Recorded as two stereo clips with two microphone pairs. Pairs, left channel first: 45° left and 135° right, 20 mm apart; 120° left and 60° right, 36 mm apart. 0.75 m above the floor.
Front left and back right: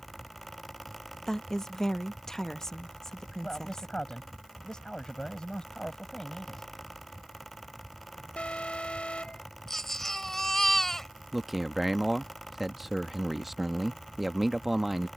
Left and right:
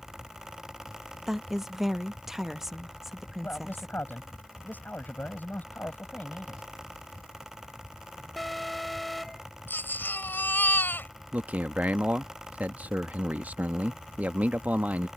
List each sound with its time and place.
1.3 s a woman speaking: 10° left
3.4 s a man speaking: 100° left
8.4 s an alarm: 30° left
9.7 s a baby crying: 120° left
11.3 s a man speaking: 55° right